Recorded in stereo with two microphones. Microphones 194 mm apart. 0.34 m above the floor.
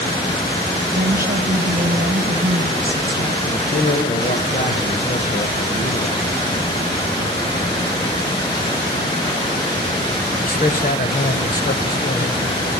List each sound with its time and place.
0.9 s a woman speaking: 50° right (ahead or behind), 2.5 m
3.5 s a man speaking: 45° left (ahead or behind), 1.8 m
10.4 s a man speaking: 50° left (ahead or behind), 1.6 m